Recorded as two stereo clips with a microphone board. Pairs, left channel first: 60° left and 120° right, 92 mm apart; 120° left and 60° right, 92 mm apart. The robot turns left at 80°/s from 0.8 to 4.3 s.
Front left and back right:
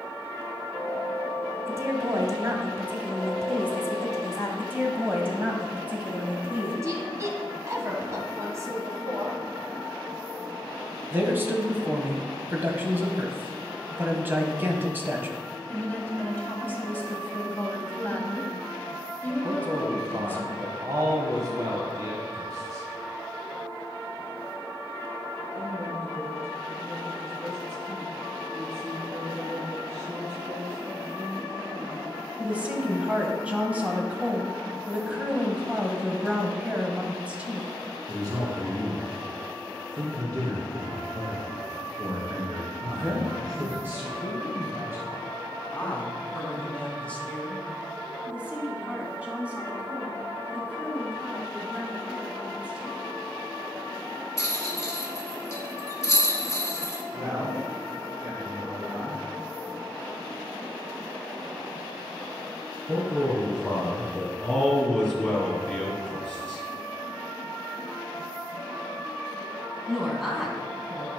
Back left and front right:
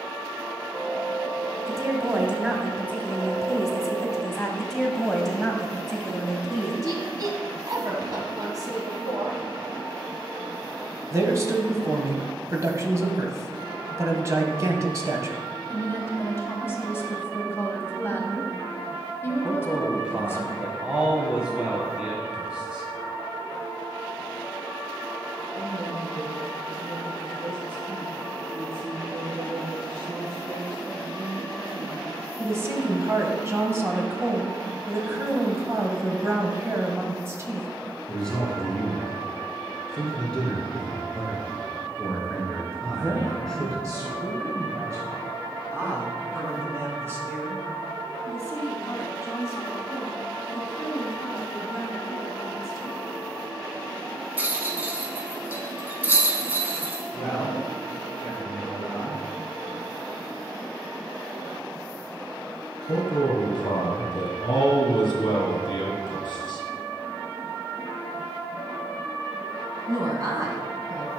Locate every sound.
1.7 s a woman speaking: 75° right, 1.1 m; by 4.5 s 70° left, 1.1 m
4.6 s a woman speaking: 155° right, 1.2 m
6.8 s a woman speaking: 80° right, 1.4 m
11.1 s a man speaking: 75° right, 1.1 m
15.7 s a woman speaking: 105° left, 1.2 m
19.4 s a man speaking: 130° right, 1.2 m
25.5 s a woman speaking: 55° right, 3.5 m
32.4 s a woman speaking: 60° right, 1.2 m
38.1 s a man speaking: 160° right, 2.5 m
42.9 s a man speaking: 75° right, 1.5 m
45.7 s a man speaking: 10° right, 2 m
48.2 s a woman speaking: 165° left, 2 m
54.4 s a rattle: 10° left, 1.2 m
57.1 s a man speaking: 155° right, 2 m
62.9 s a man speaking: 150° left, 2 m
69.9 s a woman speaking: 35° right, 1.6 m